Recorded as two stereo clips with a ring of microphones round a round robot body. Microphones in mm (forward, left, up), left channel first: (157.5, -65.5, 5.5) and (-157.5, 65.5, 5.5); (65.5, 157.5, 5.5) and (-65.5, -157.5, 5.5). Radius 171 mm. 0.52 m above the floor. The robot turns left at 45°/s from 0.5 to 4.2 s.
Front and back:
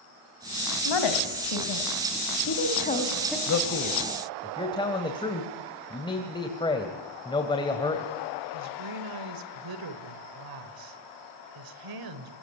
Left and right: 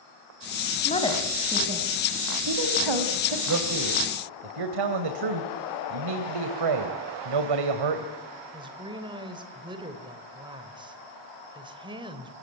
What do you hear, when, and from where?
0.8 s a woman speaking: straight ahead, 3 m; by 3.4 s 115° right, 3 m
3.5 s a man speaking: 65° right, 2.5 m; by 8.1 s 100° right, 2.5 m
8.5 s a woman speaking: 170° left, 2.5 m